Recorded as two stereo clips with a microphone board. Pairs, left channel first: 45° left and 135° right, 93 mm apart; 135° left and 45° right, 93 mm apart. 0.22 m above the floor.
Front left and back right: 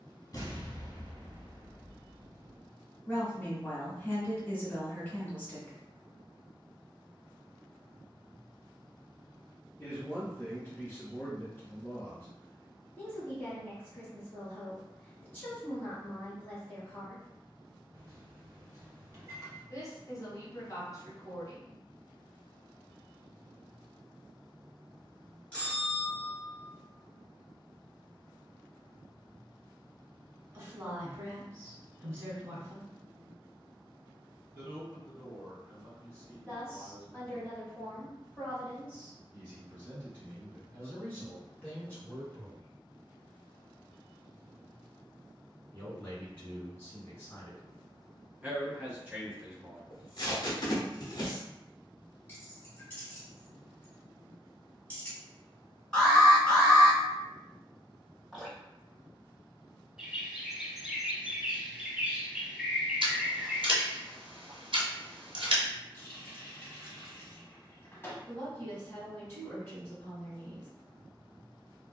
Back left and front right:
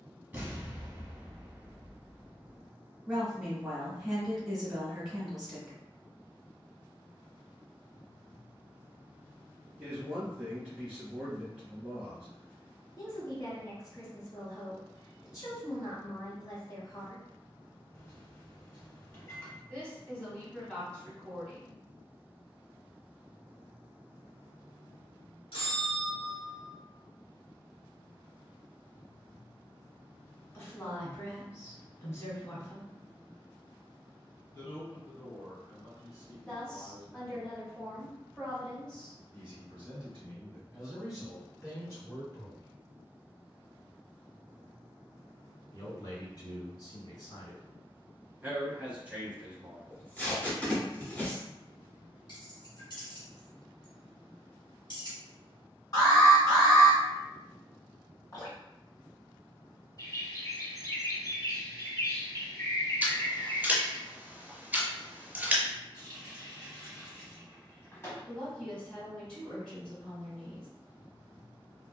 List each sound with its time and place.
0.3 s an explosion: 20° left, 0.8 m
3.1 s a woman speaking: 40° left, 1.0 m
9.8 s a man speaking: 25° left, 1.0 m
13.0 s a woman speaking: 105° left, 1.4 m
17.9 s a microwave: 170° right, 1.7 m
19.7 s a woman speaking: 60° left, 1.4 m
25.5 s a bell: 120° left, 1.2 m
30.5 s a woman speaking: straight behind, 1.4 m
34.5 s a man speaking: 170° left, 1.5 m
36.4 s a woman speaking: 55° left, 1.4 m
39.3 s a man speaking: straight behind, 1.7 m
40.7 s a man speaking: 105° left, 1.9 m
45.7 s a man speaking: 115° left, 2.0 m
48.4 s a man speaking: 95° right, 1.6 m
49.9 s tape being pulled: 70° left, 1.1 m
52.3 s keys jangling: 110° left, 1.5 m
55.9 s an alarm: 120° left, 1.7 m
58.3 s dripping: 130° left, 1.9 m
60.0 s a bird: 150° left, 0.6 m
63.0 s scissors: 115° right, 0.7 m
65.9 s a running tap: 90° left, 0.9 m
68.3 s a woman speaking: 60° left, 1.6 m